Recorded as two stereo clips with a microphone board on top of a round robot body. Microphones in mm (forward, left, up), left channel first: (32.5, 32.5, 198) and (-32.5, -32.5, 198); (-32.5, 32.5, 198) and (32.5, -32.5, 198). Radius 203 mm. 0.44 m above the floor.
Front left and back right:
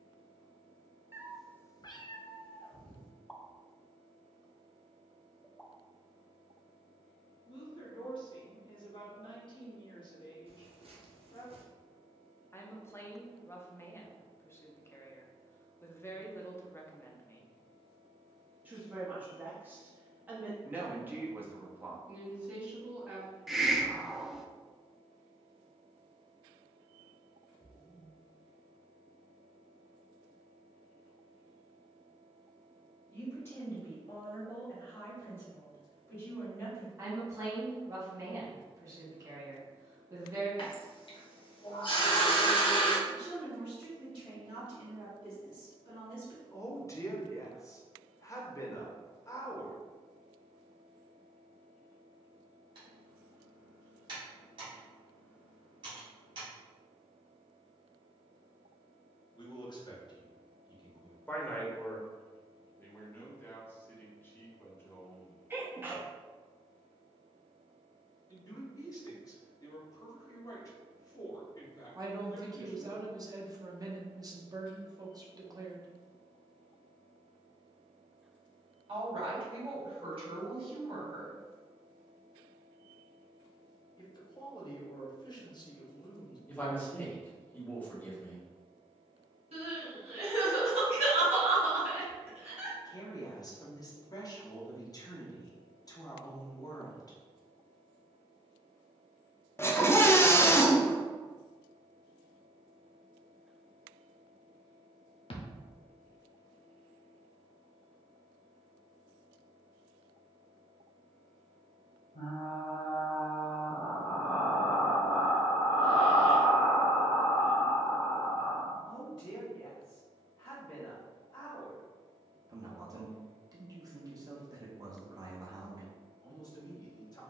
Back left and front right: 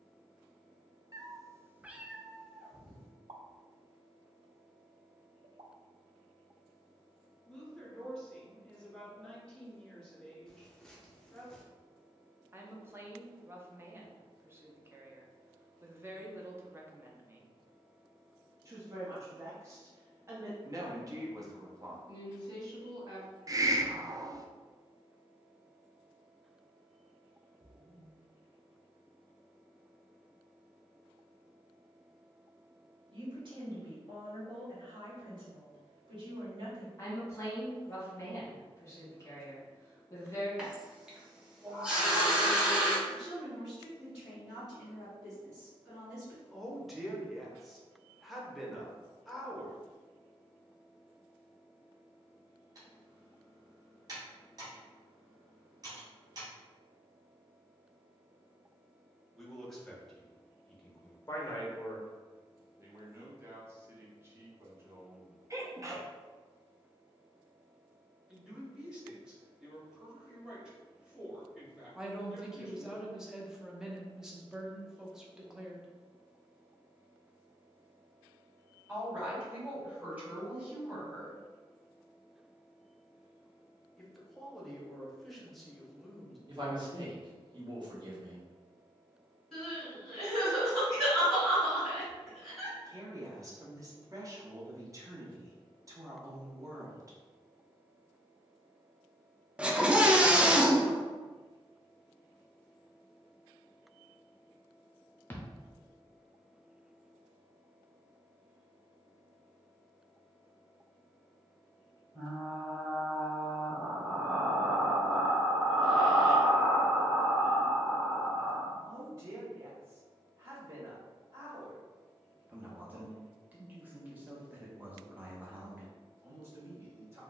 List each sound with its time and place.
1.1 s a cat meowing: 85° right, 0.5 m; by 3.1 s 50° left, 1.2 m
3.3 s a pop: 35° right, 0.6 m
7.5 s a woman speaking: 50° left, 1.7 m
10.5 s tearing paper: 140° right, 0.7 m
12.5 s a woman speaking: straight ahead, 0.8 m
18.6 s a woman speaking: 75° right, 1.0 m
20.6 s a woman speaking: 75° right, 1.0 m
22.1 s a woman speaking: 60° right, 1.7 m
23.5 s a hiss: 50° right, 0.6 m
27.6 s a splash: straight ahead, 0.8 m
33.1 s a woman speaking: 20° right, 1.6 m
37.0 s a woman speaking: straight behind, 1.4 m
40.6 s a running tap: 35° left, 1.1 m
43.1 s a woman speaking: 125° right, 1.8 m
46.5 s a man speaking: 45° left, 1.0 m
52.8 s typing on a keyboard: 100° right, 1.0 m
59.4 s a man speaking: 50° left, 1.2 m
61.3 s a man speaking: 100° left, 0.8 m
62.8 s a man speaking: 5° right, 1.2 m
65.5 s a sneeze: 80° right, 1.0 m
68.3 s a man speaking: 30° left, 1.6 m
72.0 s a woman speaking: 130° right, 0.9 m
78.9 s a woman speaking: 120° right, 2.0 m
84.0 s a man speaking: 45° left, 1.1 m
86.5 s a man speaking: 20° right, 1.4 m
89.5 s crying: 140° right, 1.7 m
92.8 s a woman speaking: 5° left, 1.1 m
99.6 s a scream: 20° left, 0.8 m
105.3 s a thud: 65° left, 0.5 m
112.2 s frying: 45° left, 0.5 m
118.8 s a man speaking: 5° left, 1.2 m
122.5 s a man speaking: 110° right, 0.9 m
126.2 s a man speaking: 10° left, 1.8 m